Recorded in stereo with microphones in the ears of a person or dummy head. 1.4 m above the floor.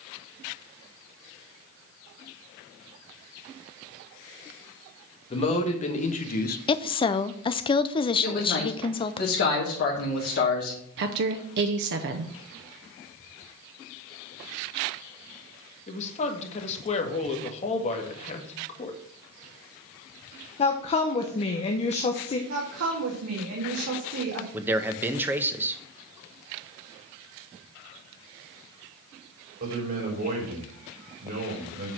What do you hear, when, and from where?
5.3 s a man speaking: 35° left (ahead or behind), 2.0 m; by 6.6 s 55° left (ahead or behind), 0.7 m
6.7 s a woman speaking: 25° left (ahead or behind), 0.6 m
8.2 s a man speaking: 55° left (ahead or behind), 1.9 m
11.0 s a woman speaking: 60° right (ahead or behind), 0.8 m
15.9 s a woman speaking: 35° left (ahead or behind), 1.4 m
20.6 s a woman speaking: 35° left (ahead or behind), 0.8 m
22.5 s a woman speaking: 75° right (ahead or behind), 2.0 m
24.5 s a man speaking: 10° right (ahead or behind), 0.9 m
29.6 s a man speaking: 50° right (ahead or behind), 5 m